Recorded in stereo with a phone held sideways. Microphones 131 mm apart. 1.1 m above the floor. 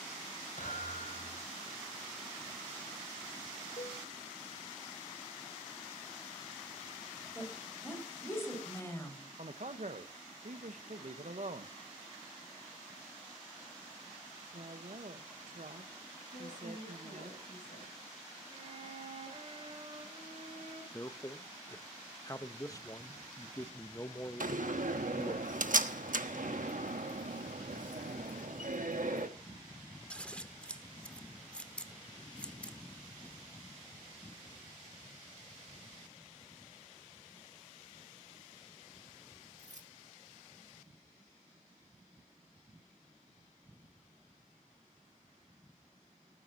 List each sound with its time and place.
0.6 s a thud: 80° left, 9.5 m
3.8 s a cowbell: 85° left, 2.5 m
7.3 s a woman speaking: 20° left (ahead or behind), 5 m
9.4 s a man speaking: 60° right (ahead or behind), 1.1 m
14.5 s a woman speaking: 65° right (ahead or behind), 1.2 m
16.3 s a woman speaking: 85° left, 8 m
18.5 s a violin: 40° right (ahead or behind), 7 m
20.9 s a man speaking: 25° left (ahead or behind), 0.8 m
24.4 s a door slam: 75° right (ahead or behind), 1.2 m
30.1 s scissors: 10° left (ahead or behind), 0.8 m
39.6 s keys jangling: 60° right (ahead or behind), 1.8 m